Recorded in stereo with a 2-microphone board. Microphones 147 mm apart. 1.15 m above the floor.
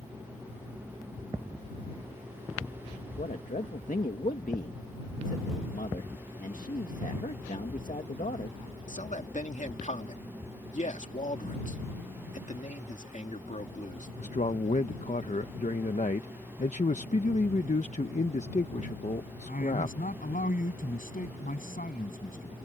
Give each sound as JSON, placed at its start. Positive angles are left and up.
{"t": 3.2, "sound": "a man speaking", "side_deg": 65}
{"t": 8.9, "sound": "a man speaking", "side_deg": 60}
{"t": 14.2, "sound": "a man speaking", "side_deg": 55}
{"t": 19.5, "sound": "a man speaking", "side_deg": 65}